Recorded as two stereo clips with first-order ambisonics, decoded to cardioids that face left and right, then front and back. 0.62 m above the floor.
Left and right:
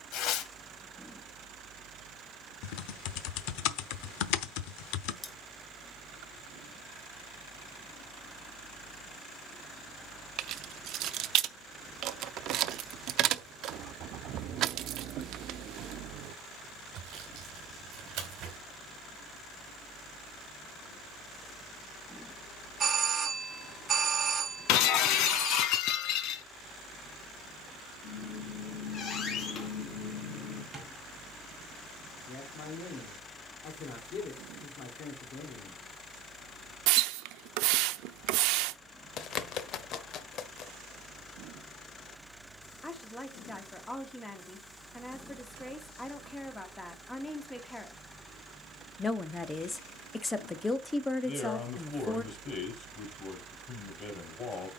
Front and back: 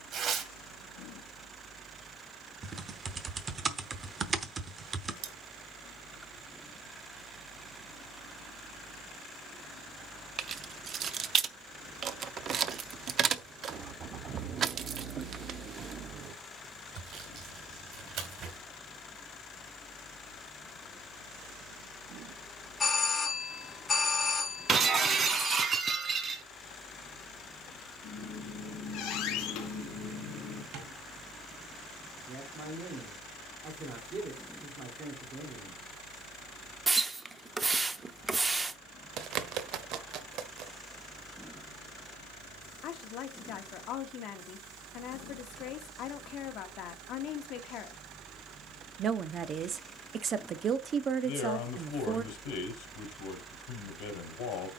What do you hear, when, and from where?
0.1 s tearing paper: 125° left, 1.1 m
2.6 s typing on a keyboard: 110° left, 0.8 m
5.2 s cutlery clinking: 160° left, 0.9 m
10.4 s keys jangling: 125° right, 0.5 m
16.9 s sawing: 135° right, 3 m
22.8 s a doorbell: 60° right, 1.4 m
24.7 s breaking glass: 115° left, 1.0 m
28.0 s a squeak: 35° left, 3 m
30.7 s tapping: 175° right, 3 m
32.3 s a man speaking: 125° left, 1.9 m
36.9 s a splash: 105° right, 0.6 m
39.2 s a bird: 140° left, 0.8 m
42.8 s a woman speaking: 10° left, 1.2 m
49.0 s a woman speaking: 160° left, 0.6 m
51.2 s a man speaking: 25° left, 3 m